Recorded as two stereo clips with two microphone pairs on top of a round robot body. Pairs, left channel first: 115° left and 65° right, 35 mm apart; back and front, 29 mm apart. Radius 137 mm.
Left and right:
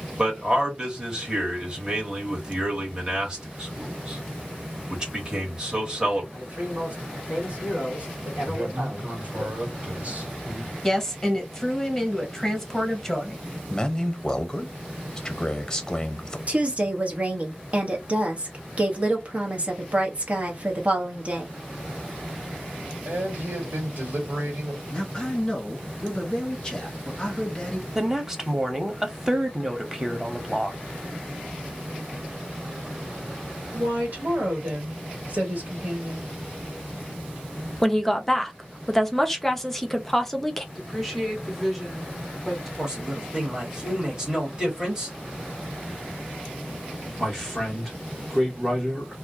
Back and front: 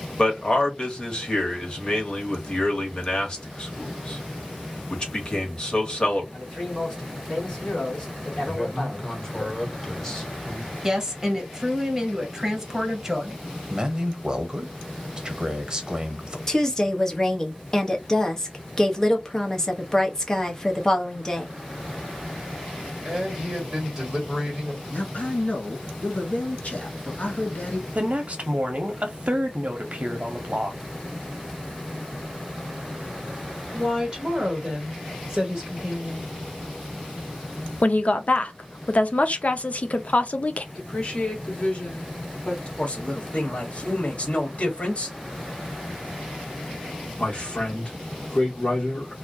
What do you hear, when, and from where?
0.2 s a man speaking: 130° right, 1.3 m
6.3 s a man speaking: 120° right, 1.8 m
8.4 s a man speaking: 105° right, 1.6 m
10.8 s a woman speaking: 40° left, 1.2 m
13.7 s a man speaking: 45° left, 0.8 m
16.5 s a woman speaking: 110° right, 0.9 m
23.1 s a man speaking: 70° right, 1.3 m
24.9 s a man speaking: 165° left, 1.4 m
27.9 s a woman speaking: 10° left, 0.7 m
33.7 s a woman speaking: 65° right, 1.5 m
37.8 s a woman speaking: 170° right, 0.6 m
40.8 s a woman speaking: 165° right, 1.0 m
42.8 s a man speaking: 135° right, 1.2 m
47.2 s a man speaking: 145° right, 1.2 m